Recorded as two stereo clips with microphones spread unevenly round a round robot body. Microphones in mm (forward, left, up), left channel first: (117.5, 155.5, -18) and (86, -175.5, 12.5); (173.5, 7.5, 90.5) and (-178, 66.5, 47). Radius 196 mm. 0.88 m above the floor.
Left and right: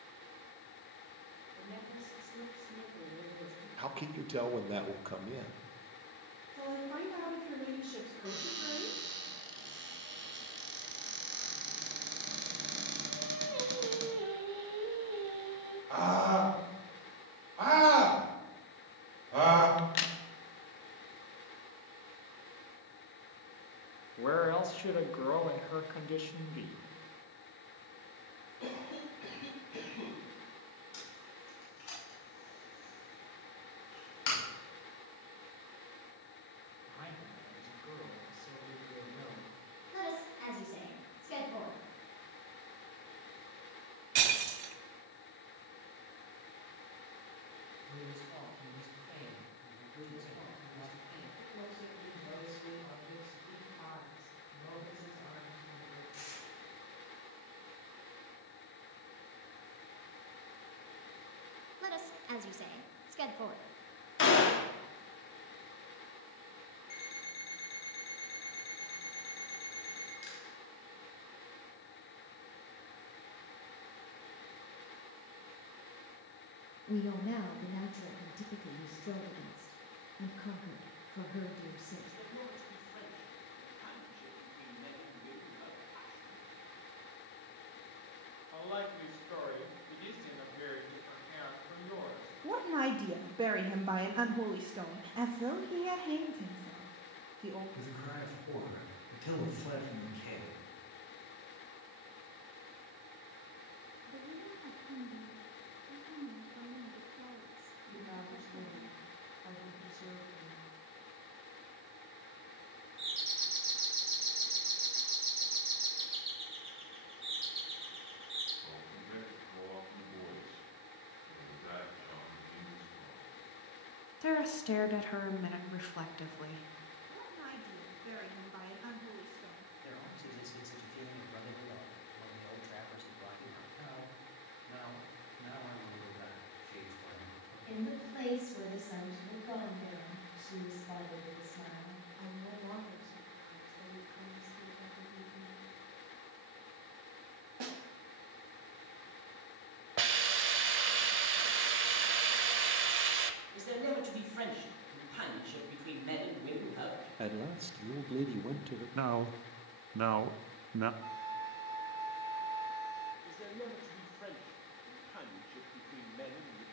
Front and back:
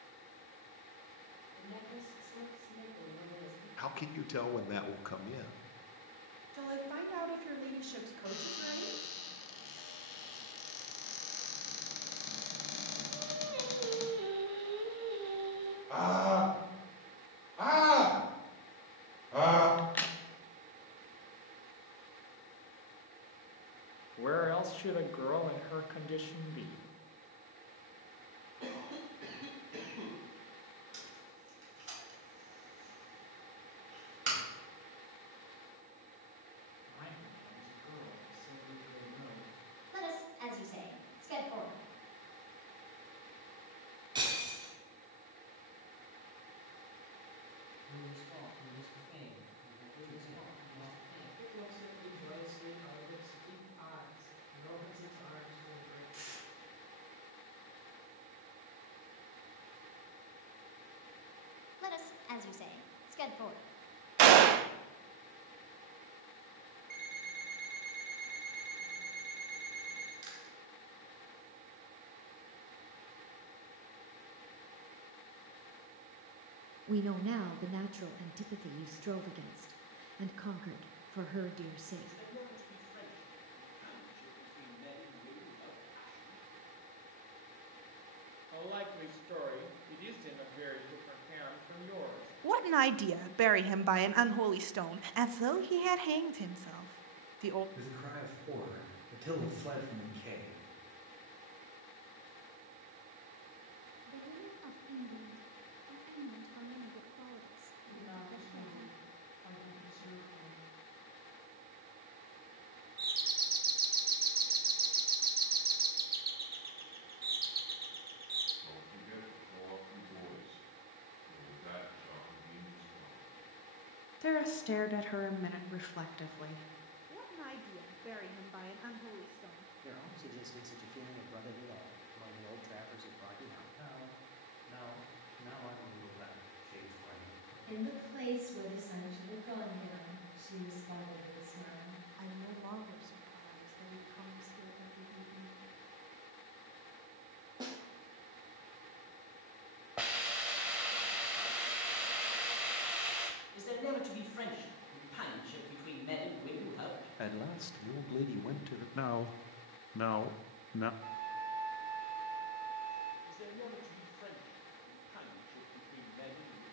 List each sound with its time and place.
1.6 s a woman speaking: 45° right, 5 m; by 3.7 s 55° right, 5 m
3.8 s a man speaking: 25° right, 0.9 m
6.5 s a woman speaking: 175° right, 2 m
8.2 s a cupboard door: 35° right, 1.4 m
13.1 s singing: 135° right, 1.2 m
15.9 s a scream: 100° right, 3.5 m
19.8 s a crack: 75° left, 0.9 m
24.2 s a man speaking: 45° left, 1.1 m
28.6 s a cough: 135° left, 6.5 m
30.9 s tape being pulled: 115° left, 6 m
36.9 s a man speaking: 5° right, 4 m
39.9 s a woman speaking: 150° left, 6 m
44.1 s breaking glass: 110° right, 0.9 m
47.9 s a man speaking: 115° right, 3.5 m
49.9 s a man speaking: 50° right, 5.5 m
51.4 s a man speaking: 130° left, 3.5 m
56.1 s tearing paper: 115° left, 5.5 m
61.8 s a woman speaking: 45° right, 1.0 m
64.2 s a gunshot: 145° left, 0.6 m
66.9 s an alarm clock: 100° left, 3.5 m
70.2 s chewing: 130° left, 2.5 m
76.9 s a woman speaking: 135° left, 0.6 m
82.0 s a man speaking: 55° left, 2.5 m
88.5 s a woman speaking: 110° left, 1.9 m
92.4 s a woman speaking: 175° right, 0.6 m
97.8 s a man speaking: 115° left, 3.5 m
104.1 s a woman speaking: 155° right, 0.9 m
107.9 s a woman speaking: 40° right, 5.5 m
113.0 s a doorbell: 165° right, 1.1 m
118.6 s a man speaking: 110° left, 6.5 m
124.2 s a woman speaking: 50° left, 1.1 m
127.1 s a woman speaking: 115° right, 0.9 m
129.8 s a man speaking: 95° left, 1.7 m
133.8 s a man speaking: 90° right, 4 m
137.7 s a woman speaking: 115° left, 6.5 m
142.2 s a woman speaking: 160° right, 1.2 m
147.6 s a snare drum: 115° right, 1.6 m
150.0 s a hiss: 95° right, 0.7 m
153.5 s a man speaking: 60° right, 4.5 m
157.2 s a man speaking: 20° right, 0.9 m
158.9 s a man speaking: 60° right, 0.5 m
161.0 s a flute: 140° right, 0.5 m
163.2 s a man speaking: straight ahead, 1.3 m